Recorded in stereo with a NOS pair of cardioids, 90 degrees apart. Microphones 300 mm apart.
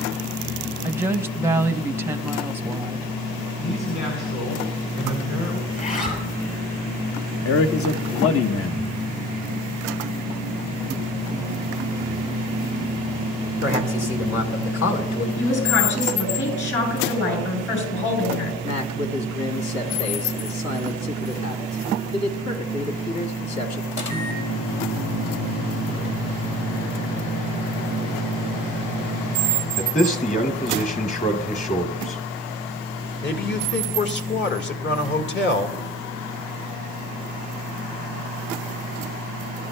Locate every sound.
0.8 s a woman speaking: 10° right, 0.8 m
3.6 s a man speaking: 40° left, 4 m
5.7 s a zipper: 30° left, 7.5 m
7.5 s a man speaking: 45° left, 1.2 m
13.6 s a man speaking: 45° left, 3.5 m
15.4 s a woman speaking: 40° left, 8.5 m
18.6 s a man speaking: 60° left, 2.5 m
23.9 s a microwave: 70° left, 4 m
29.8 s a man speaking: 25° left, 2.5 m
33.2 s a man speaking: 35° left, 1.7 m